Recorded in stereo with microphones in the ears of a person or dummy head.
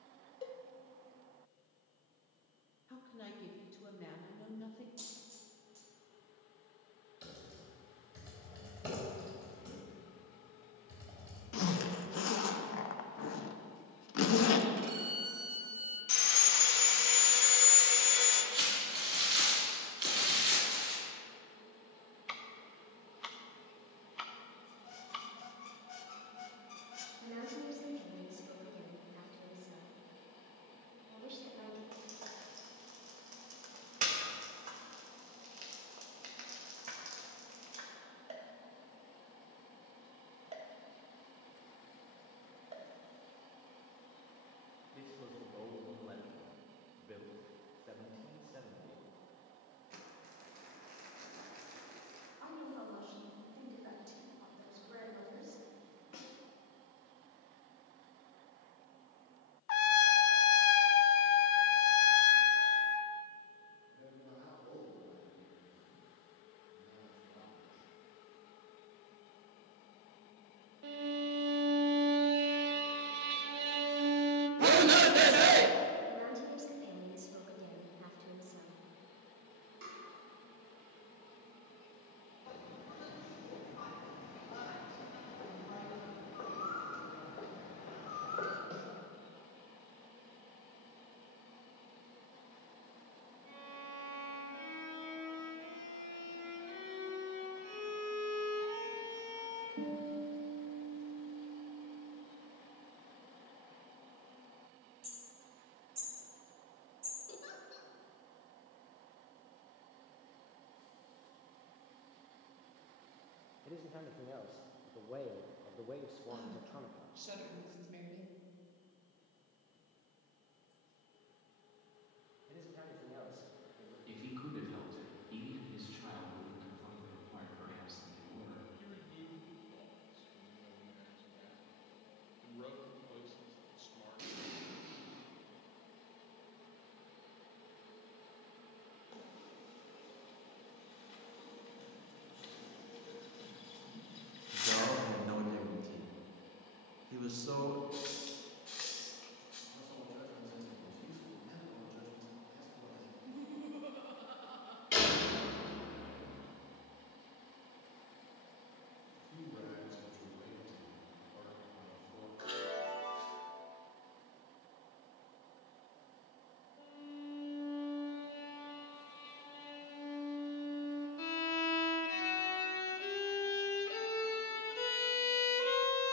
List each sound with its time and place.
0.4 s a cowbell: 25° left (ahead or behind), 0.6 m
2.9 s a woman speaking: 10° left (ahead or behind), 1.1 m
5.0 s a dropped coin: 30° right (ahead or behind), 1.6 m
7.2 s typing on a keyboard: 15° right (ahead or behind), 3.5 m
11.5 s a zipper: 75° left (ahead or behind), 0.7 m
14.8 s a violin: 55° right (ahead or behind), 1.0 m
16.1 s sawing: 75° left (ahead or behind), 1.7 m
18.5 s crumpling: 25° right (ahead or behind), 3.5 m
22.3 s ticking: centre (ahead or behind), 0.8 m
24.6 s a squeak: 40° left (ahead or behind), 0.7 m
27.2 s a woman speaking: 40° right (ahead or behind), 2.5 m
31.9 s frying: 45° right (ahead or behind), 1.2 m
38.3 s a pop: 35° right (ahead or behind), 0.9 m
44.9 s a man speaking: 5° right (ahead or behind), 1.2 m
49.9 s crumpling: 50° right (ahead or behind), 1.7 m
52.4 s a woman speaking: 85° right, 3.5 m
56.1 s a snare drum: 35° left (ahead or behind), 2.5 m
59.7 s a trumpet: 80° left, 0.6 m
63.9 s a man speaking: 70° right (ahead or behind), 3 m
70.8 s a violin: 60° right (ahead or behind), 0.6 m
74.6 s a shout: 55° right (ahead or behind), 0.6 m
76.1 s a woman speaking: 65° right (ahead or behind), 1.4 m
79.8 s tapping: 60° right (ahead or behind), 4 m
82.5 s a bird: 40° left (ahead or behind), 1.3 m
88.7 s a bird: 35° right (ahead or behind), 3.5 m
93.5 s a violin: 80° right, 3 m
99.8 s a guitar: 50° right (ahead or behind), 1.3 m
105.0 s hammering: 35° right (ahead or behind), 3.5 m
107.3 s a giggle: 35° left (ahead or behind), 1.0 m
113.7 s a man speaking: 5° left (ahead or behind), 0.6 m
116.3 s a woman speaking: 40° right (ahead or behind), 1.7 m
122.5 s a man speaking: 15° right (ahead or behind), 1.9 m
124.1 s a man speaking: 25° right (ahead or behind), 3 m
128.8 s a man speaking: 40° left (ahead or behind), 1.5 m
134.2 s an explosion: 50° right (ahead or behind), 1.4 m
139.1 s a bird: 40° left (ahead or behind), 2 m
144.5 s a man speaking: 75° right (ahead or behind), 1.2 m
147.9 s a running tap: 5° left (ahead or behind), 1.2 m
149.7 s a man speaking: 80° right, 4 m
153.1 s laughter: 55° right (ahead or behind), 0.6 m
154.9 s a door slam: 10° left (ahead or behind), 3 m
159.2 s a man speaking: 20° left (ahead or behind), 3 m
162.4 s a chime: 25° right (ahead or behind), 2 m
166.8 s a violin: 15° left (ahead or behind), 0.7 m
171.2 s a violin: 20° left (ahead or behind), 0.8 m